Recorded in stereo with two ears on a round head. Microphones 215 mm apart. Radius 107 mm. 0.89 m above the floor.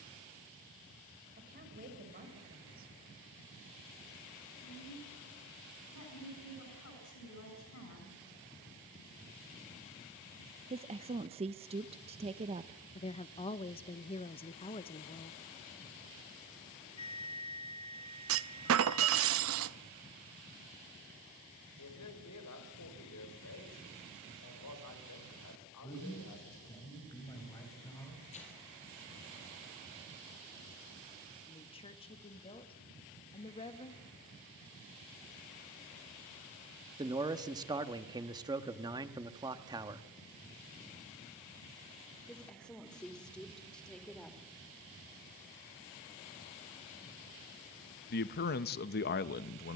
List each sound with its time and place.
1.4 s a woman speaking: 40° right (ahead or behind), 5 m
4.6 s a woman speaking: 65° left (ahead or behind), 7 m
10.7 s a woman speaking: 25° right (ahead or behind), 0.5 m
12.9 s a woman speaking: 25° left (ahead or behind), 0.5 m
17.0 s a flute: 20° left (ahead or behind), 0.6 m
18.3 s a clunk: 60° right (ahead or behind), 0.6 m
21.8 s a man speaking: 75° left (ahead or behind), 4.5 m
25.8 s a man speaking: 15° left (ahead or behind), 4 m
28.2 s tearing paper: 30° left (ahead or behind), 5 m
31.5 s a woman speaking: 25° left (ahead or behind), 1.4 m
37.0 s a man speaking: 15° right (ahead or behind), 1.1 m
42.3 s a woman speaking: 5° left (ahead or behind), 2.5 m
48.1 s a man speaking: 40° left (ahead or behind), 0.6 m